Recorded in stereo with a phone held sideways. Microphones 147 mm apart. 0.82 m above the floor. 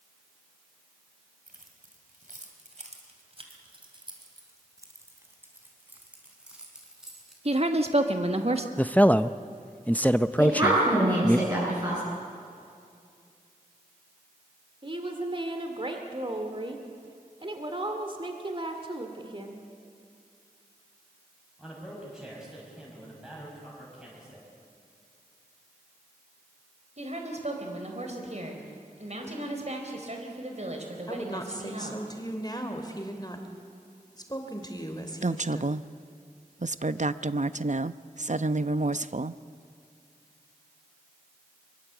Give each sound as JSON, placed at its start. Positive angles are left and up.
{"t": 1.5, "sound": "keys jangling", "side_deg": -75, "distance_m": 3.0}
{"t": 7.5, "sound": "a woman speaking", "side_deg": -45, "distance_m": 1.6}
{"t": 8.8, "sound": "a man speaking", "side_deg": 10, "distance_m": 0.5}
{"t": 10.4, "sound": "a woman speaking", "side_deg": -25, "distance_m": 9.0}
{"t": 14.8, "sound": "a woman speaking", "side_deg": -35, "distance_m": 2.0}
{"t": 21.6, "sound": "a man speaking", "side_deg": -5, "distance_m": 5.5}
{"t": 27.0, "sound": "a woman speaking", "side_deg": -50, "distance_m": 4.0}
{"t": 31.1, "sound": "a woman speaking", "side_deg": 25, "distance_m": 3.0}
{"t": 35.2, "sound": "a woman speaking", "side_deg": -55, "distance_m": 0.6}